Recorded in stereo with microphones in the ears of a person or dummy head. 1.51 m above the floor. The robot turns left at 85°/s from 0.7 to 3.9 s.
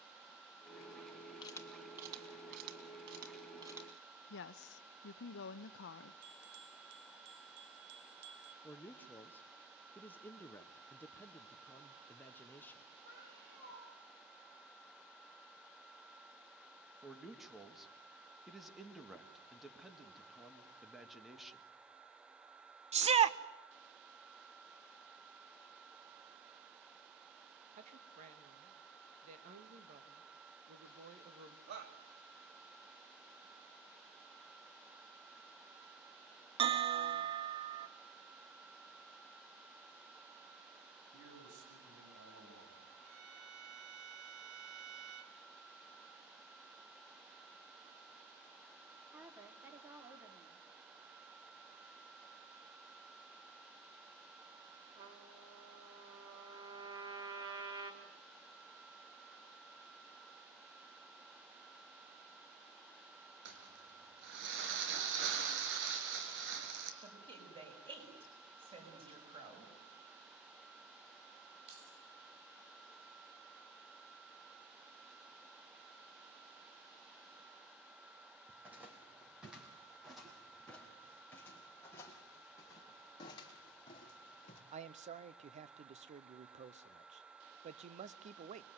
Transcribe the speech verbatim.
Yes, you can go in the car. For neutrals, it is indirect and dependent upon imagination. For neutrals, it is indirect and dependent upon imagination. Shit! Patrick Bradley, their only brother, was a boy of a... Ah. Fearless in dialogue. Albert, that is all over now. The pig they ate, said Mister Crow. I am sorry to have to disturb your repose so much, but you must keep awake.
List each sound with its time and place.
1.4 s a camera shutter: 25° left (ahead or behind), 2.5 m; by 3.9 s centre (ahead or behind), 2.5 m
4.3 s a woman speaking: 65° left (ahead or behind), 0.9 m
6.2 s a bell: 60° right (ahead or behind), 1.1 m
8.6 s a man speaking: 10° left (ahead or behind), 1.2 m
13.1 s a cat meowing: 70° right (ahead or behind), 5.5 m
17.0 s a man speaking: 5° right (ahead or behind), 2.0 m
22.9 s a shout: 30° right (ahead or behind), 1.0 m
27.7 s a woman speaking: 50° right (ahead or behind), 2.5 m
31.7 s a shout: 55° right (ahead or behind), 3 m
36.6 s a bell: 25° right (ahead or behind), 0.9 m
41.1 s a man speaking: 70° right (ahead or behind), 9.5 m
43.0 s a violin: 45° right (ahead or behind), 1.3 m
49.1 s a woman speaking: 15° right (ahead or behind), 3 m
55.0 s a trumpet: 20° right (ahead or behind), 3.5 m
63.5 s crumpling: 70° right (ahead or behind), 4.5 m
67.0 s a woman speaking: 25° right (ahead or behind), 7 m
71.7 s keys jangling: 65° right (ahead or behind), 6 m
78.5 s footsteps: 15° right (ahead or behind), 4.5 m; by 84.6 s 35° left (ahead or behind), 4.5 m
84.7 s a man speaking: 30° right (ahead or behind), 0.7 m